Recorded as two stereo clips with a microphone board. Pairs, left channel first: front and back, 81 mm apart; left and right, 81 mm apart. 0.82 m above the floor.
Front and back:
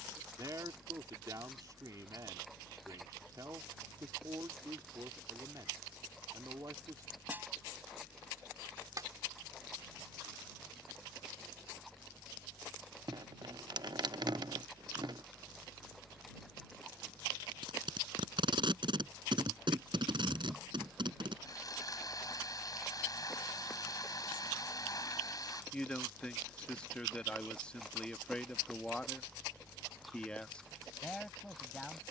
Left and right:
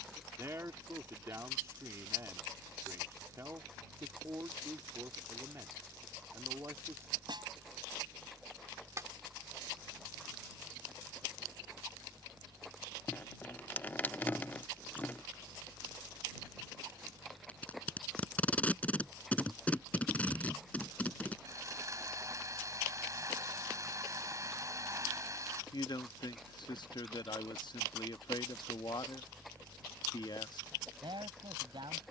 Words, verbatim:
They're supposed to downstream and drink. Tell the forge is worth a lament, and the life is... You don't think, sister, that I was simply afraid of the water? He asked. They're supposed to down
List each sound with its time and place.
0.4 s a man speaking: 140° right
7.3 s a snare drum: 110° right
9.0 s a clap: 140° right
13.1 s dripping: 155° left
17.5 s tape being pulled: 165° left
21.4 s sawing: 40° right
25.7 s a man speaking: 80° left
31.0 s a man speaking: 85° right